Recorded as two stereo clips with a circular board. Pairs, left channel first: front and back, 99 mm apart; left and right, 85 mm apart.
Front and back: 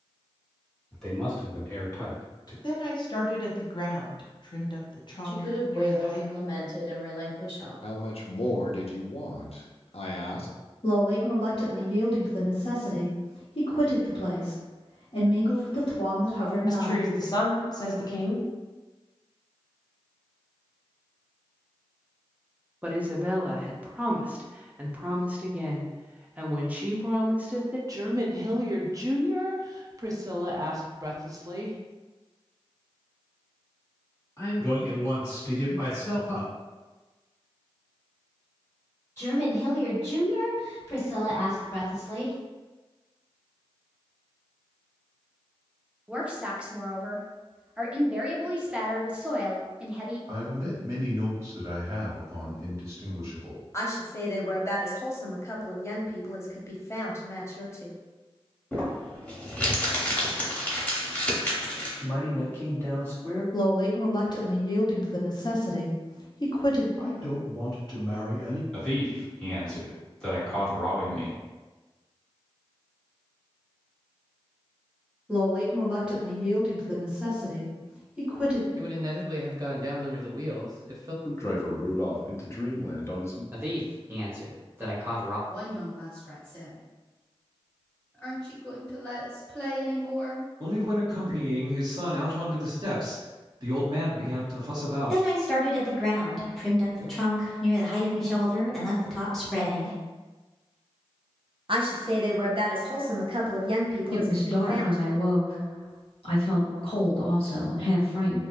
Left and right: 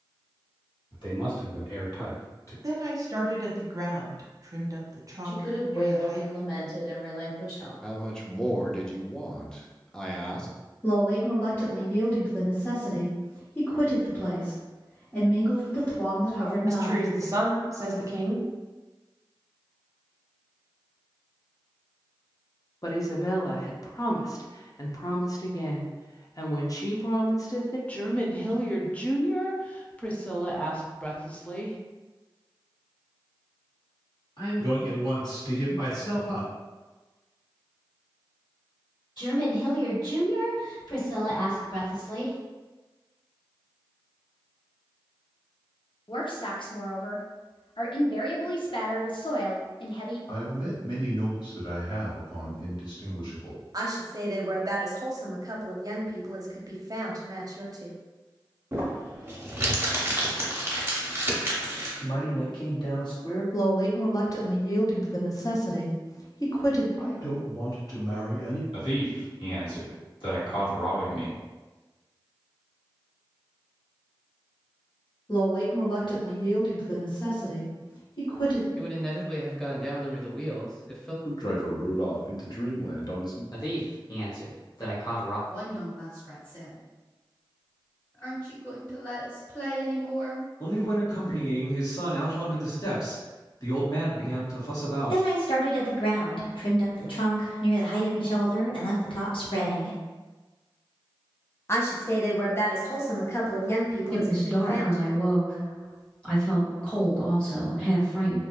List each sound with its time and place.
0.9 s a man speaking: 85° left, 1.5 m; by 2.5 s 40° left, 1.2 m
2.6 s a woman speaking: 40° right, 0.7 m
5.2 s a woman speaking: 60° left, 1.6 m
7.8 s a man speaking: 10° left, 0.5 m
10.8 s a woman speaking: 25° left, 1.0 m
16.7 s a woman speaking: 45° right, 0.7 m
22.8 s a woman speaking: 110° left, 0.5 m
27.9 s a woman speaking: 155° left, 0.5 m
34.4 s a man speaking: 60° left, 1.9 m
39.2 s a woman speaking: 65° left, 1.8 m
46.1 s a woman speaking: 100° left, 0.6 m
50.3 s a man speaking: 120° left, 1.1 m
53.7 s a woman speaking: 55° right, 0.6 m
58.7 s crumpling: 60° right, 0.8 m
62.0 s a man speaking: 70° left, 1.3 m
63.5 s a woman speaking: 45° left, 0.7 m
67.0 s a man speaking: 45° left, 1.6 m
68.7 s a man speaking: 80° left, 1.5 m
75.3 s a woman speaking: 100° left, 1.1 m
78.8 s a man speaking: 170° left, 0.6 m
81.2 s a man speaking: 60° left, 0.7 m
83.5 s a man speaking: 115° left, 0.8 m
85.5 s a woman speaking: 70° left, 1.8 m
90.6 s a man speaking: 130° left, 1.2 m
95.1 s a woman speaking: 85° left, 1.1 m
101.7 s a woman speaking: 150° left, 0.7 m
104.1 s a woman speaking: 15° left, 1.3 m